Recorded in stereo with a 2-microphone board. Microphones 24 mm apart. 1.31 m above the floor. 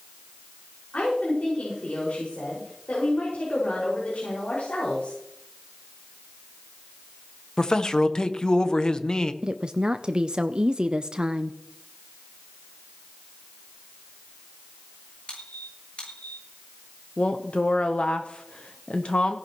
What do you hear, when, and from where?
0.9 s a woman speaking: 85° left, 5.5 m
7.6 s a man speaking: 35° left (ahead or behind), 1.0 m
9.4 s a woman speaking: 40° right (ahead or behind), 0.5 m
15.3 s a squeak: 55° left (ahead or behind), 7 m
17.2 s a woman speaking: 55° left (ahead or behind), 0.8 m